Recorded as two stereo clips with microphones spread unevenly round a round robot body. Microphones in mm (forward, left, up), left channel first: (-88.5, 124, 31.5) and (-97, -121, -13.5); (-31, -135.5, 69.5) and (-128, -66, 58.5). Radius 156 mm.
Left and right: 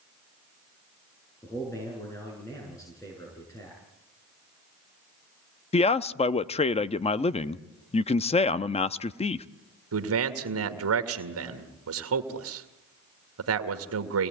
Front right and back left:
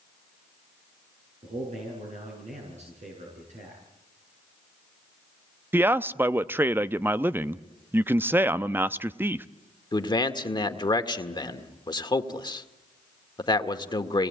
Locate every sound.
1.4 s a man speaking: 165° left, 6.5 m
5.7 s a man speaking: 140° left, 0.5 m
9.9 s a man speaking: 90° right, 2.0 m